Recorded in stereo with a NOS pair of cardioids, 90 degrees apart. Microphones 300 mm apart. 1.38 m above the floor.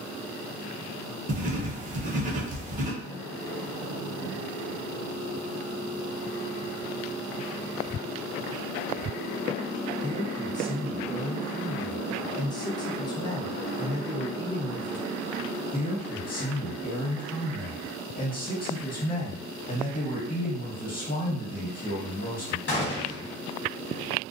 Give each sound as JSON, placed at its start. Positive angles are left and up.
{"t": 1.3, "sound": "writing", "azimuth_deg": -25, "distance_m": 0.9}
{"t": 10.0, "sound": "a man speaking", "azimuth_deg": 15, "distance_m": 0.9}
{"t": 15.7, "sound": "a man speaking", "azimuth_deg": 30, "distance_m": 1.5}
{"t": 22.7, "sound": "a gunshot", "azimuth_deg": 40, "distance_m": 1.4}